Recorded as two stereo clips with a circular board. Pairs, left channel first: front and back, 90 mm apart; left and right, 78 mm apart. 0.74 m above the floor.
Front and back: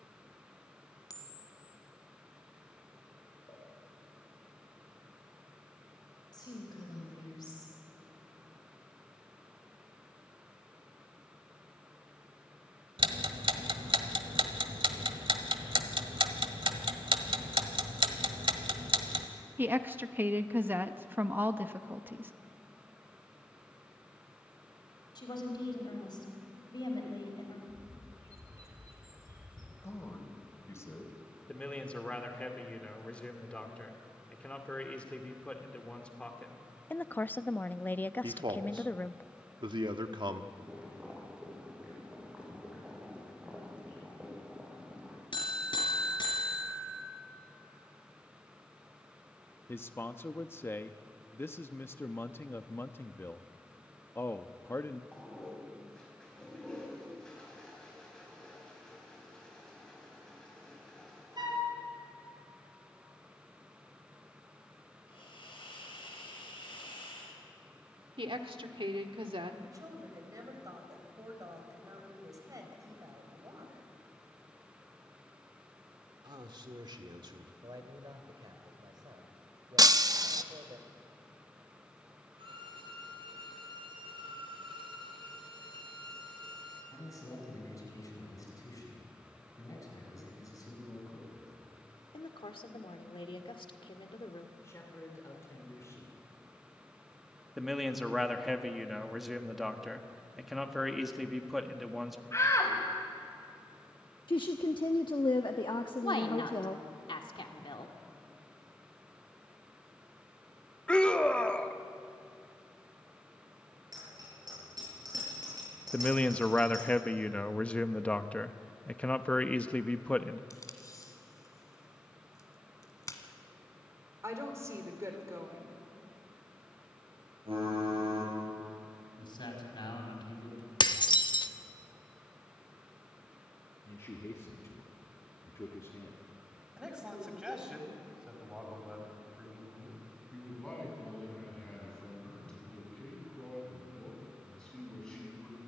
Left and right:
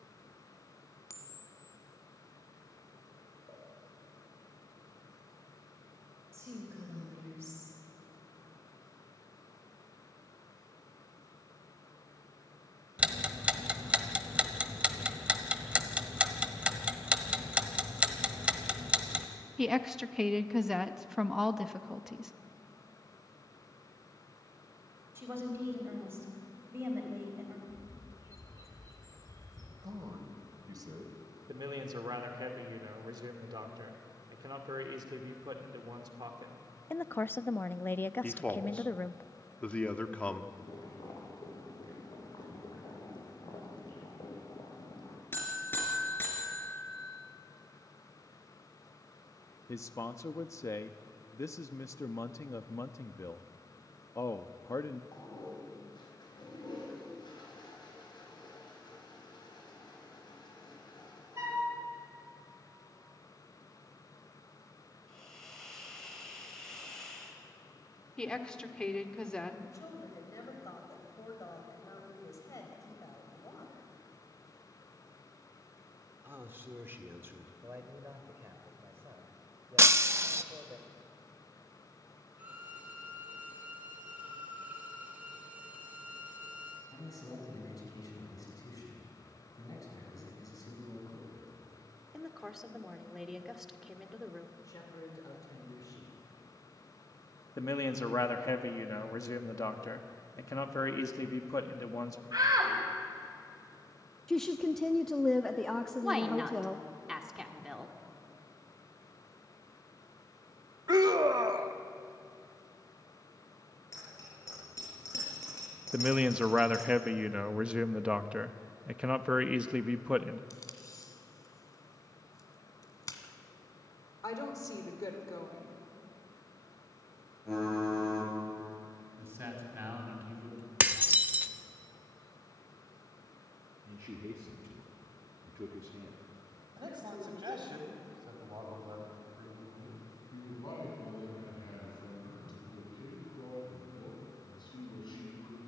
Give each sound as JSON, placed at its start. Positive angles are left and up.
{"t": 1.1, "sound": "a camera shutter", "azimuth_deg": 45, "distance_m": 1.7}
{"t": 3.5, "sound": "a pop", "azimuth_deg": 40, "distance_m": 6.0}
{"t": 6.3, "sound": "a woman speaking", "azimuth_deg": -30, "distance_m": 4.5}
{"t": 13.0, "sound": "ticking", "azimuth_deg": -165, "distance_m": 1.4}
{"t": 19.6, "sound": "a woman speaking", "azimuth_deg": -165, "distance_m": 0.7}
{"t": 25.1, "sound": "a woman speaking", "azimuth_deg": -35, "distance_m": 4.5}
{"t": 27.7, "sound": "a bird", "azimuth_deg": -135, "distance_m": 4.0}
{"t": 29.8, "sound": "a man speaking", "azimuth_deg": -60, "distance_m": 3.5}
{"t": 31.5, "sound": "a man speaking", "azimuth_deg": -75, "distance_m": 2.5}
{"t": 36.9, "sound": "a woman speaking", "azimuth_deg": 55, "distance_m": 0.5}
{"t": 38.2, "sound": "a man speaking", "azimuth_deg": 160, "distance_m": 1.1}
{"t": 40.5, "sound": "boiling", "azimuth_deg": 105, "distance_m": 6.0}
{"t": 45.3, "sound": "a buzzer", "azimuth_deg": 25, "distance_m": 4.5}
{"t": 49.7, "sound": "a man speaking", "azimuth_deg": 55, "distance_m": 0.6}
{"t": 55.1, "sound": "a toilet flushing", "azimuth_deg": 80, "distance_m": 5.5}
{"t": 61.4, "sound": "a flute", "azimuth_deg": -140, "distance_m": 3.5}
{"t": 65.1, "sound": "a hiss", "azimuth_deg": 5, "distance_m": 5.0}
{"t": 68.2, "sound": "a woman speaking", "azimuth_deg": 170, "distance_m": 1.5}
{"t": 69.6, "sound": "a woman speaking", "azimuth_deg": 130, "distance_m": 4.0}
{"t": 76.2, "sound": "a man speaking", "azimuth_deg": -150, "distance_m": 1.7}
{"t": 77.6, "sound": "a man speaking", "azimuth_deg": -145, "distance_m": 2.5}
{"t": 79.8, "sound": "breaking glass", "azimuth_deg": -140, "distance_m": 0.5}
{"t": 82.4, "sound": "a violin", "azimuth_deg": -160, "distance_m": 3.5}
{"t": 86.9, "sound": "a man speaking", "azimuth_deg": 50, "distance_m": 7.0}
{"t": 92.1, "sound": "a woman speaking", "azimuth_deg": -5, "distance_m": 1.8}
{"t": 94.6, "sound": "a man speaking", "azimuth_deg": 55, "distance_m": 3.0}
{"t": 97.6, "sound": "a man speaking", "azimuth_deg": 90, "distance_m": 1.4}
{"t": 102.3, "sound": "a shout", "azimuth_deg": -50, "distance_m": 3.5}
{"t": 104.3, "sound": "a woman speaking", "azimuth_deg": 5, "distance_m": 0.9}
{"t": 106.0, "sound": "a woman speaking", "azimuth_deg": -10, "distance_m": 2.0}
{"t": 110.9, "sound": "a scream", "azimuth_deg": -75, "distance_m": 1.3}
{"t": 113.9, "sound": "a bicycle bell", "azimuth_deg": 135, "distance_m": 9.5}
{"t": 115.9, "sound": "a man speaking", "azimuth_deg": -45, "distance_m": 0.6}
{"t": 120.5, "sound": "tape being pulled", "azimuth_deg": 50, "distance_m": 1.9}
{"t": 124.2, "sound": "a woman speaking", "azimuth_deg": 125, "distance_m": 3.0}
{"t": 127.5, "sound": "typing on a keyboard", "azimuth_deg": 175, "distance_m": 9.0}
{"t": 129.2, "sound": "a man speaking", "azimuth_deg": -30, "distance_m": 5.0}
{"t": 130.8, "sound": "dishes clattering", "azimuth_deg": -25, "distance_m": 0.8}
{"t": 133.8, "sound": "a man speaking", "azimuth_deg": -50, "distance_m": 1.8}
{"t": 136.8, "sound": "a man speaking", "azimuth_deg": -100, "distance_m": 4.0}
{"t": 140.3, "sound": "a man speaking", "azimuth_deg": 80, "distance_m": 7.0}